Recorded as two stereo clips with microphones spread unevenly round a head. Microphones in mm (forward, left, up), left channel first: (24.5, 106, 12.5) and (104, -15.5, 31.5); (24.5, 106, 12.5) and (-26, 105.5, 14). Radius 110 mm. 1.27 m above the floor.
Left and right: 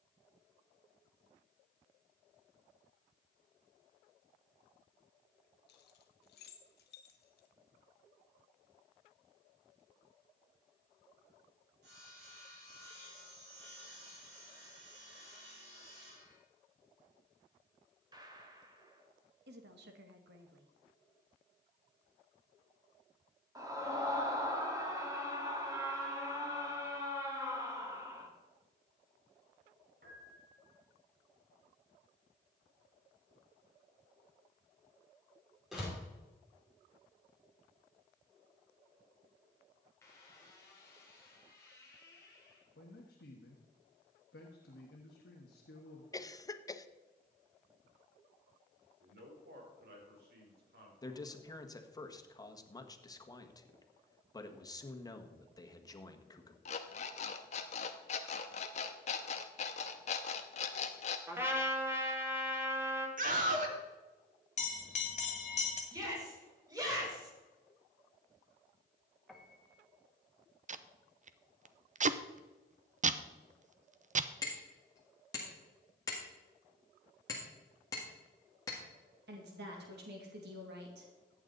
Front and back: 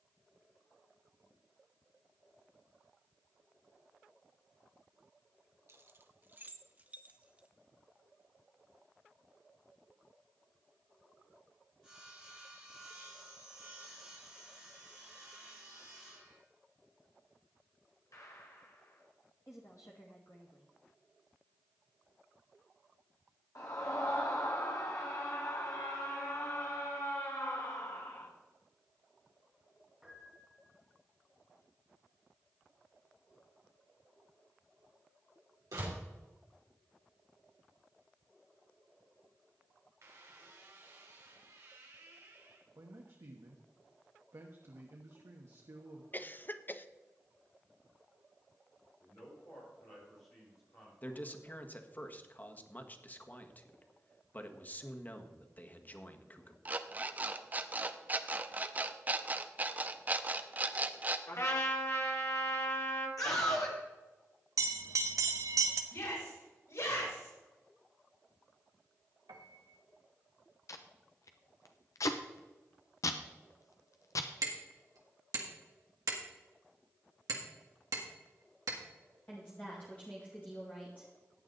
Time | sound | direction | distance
5.7 | keys jangling | 150° left | 1.0 m
11.8 | sawing | 85° right | 4.5 m
18.1 | a gunshot | straight ahead | 1.9 m
19.5 | a woman speaking | 75° right | 1.3 m
23.6 | a scream | 10° left | 2.5 m
30.0 | a piano | 95° right | 2.5 m
35.7 | a door slam | 145° right | 2.5 m
40.0 | a squeak | 155° right | 1.6 m
42.8 | a man speaking | 160° left | 1.4 m
46.1 | a cough | 55° left | 1.0 m
49.0 | a man speaking | 55° right | 4 m
51.0 | a man speaking | 60° left | 1.6 m
56.6 | an alarm clock | 155° left | 0.7 m
61.3 | a trumpet | 20° left | 2.5 m
63.2 | a scream | 30° right | 3 m
64.6 | a bell | 175° right | 0.9 m
65.9 | a shout | 10° left | 7 m
69.3 | a piano | 150° right | 0.9 m
70.7 | tape being pulled | 15° right | 0.7 m
74.4 | hammering | 160° right | 1.7 m
79.3 | a woman speaking | 75° right | 2 m